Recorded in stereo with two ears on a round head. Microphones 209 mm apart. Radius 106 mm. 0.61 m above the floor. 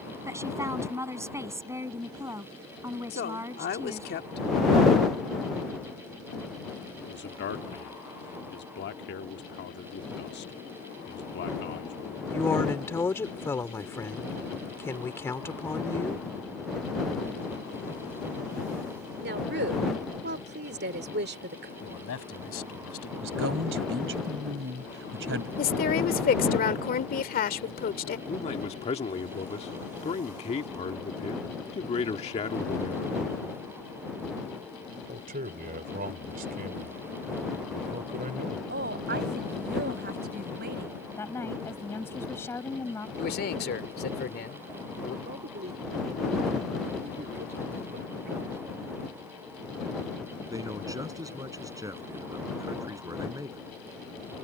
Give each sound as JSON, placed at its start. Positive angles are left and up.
{"t": 0.2, "sound": "a woman speaking", "side_deg": -10}
{"t": 3.1, "sound": "a woman speaking", "side_deg": 40}
{"t": 7.1, "sound": "a man speaking", "side_deg": 50}
{"t": 12.3, "sound": "a woman speaking", "side_deg": 10}
{"t": 19.2, "sound": "a woman speaking", "side_deg": -45}
{"t": 21.8, "sound": "a man speaking", "side_deg": 65}
{"t": 23.2, "sound": "a woman speaking", "side_deg": -55}
{"t": 25.6, "sound": "a woman speaking", "side_deg": 40}
{"t": 28.3, "sound": "a man speaking", "side_deg": 25}
{"t": 35.1, "sound": "a man speaking", "side_deg": -35}
{"t": 38.7, "sound": "a woman speaking", "side_deg": -45}
{"t": 41.2, "sound": "a woman speaking", "side_deg": 10}
{"t": 43.2, "sound": "a man speaking", "side_deg": 45}
{"t": 45.2, "sound": "a man speaking", "side_deg": -45}
{"t": 50.5, "sound": "a man speaking", "side_deg": -15}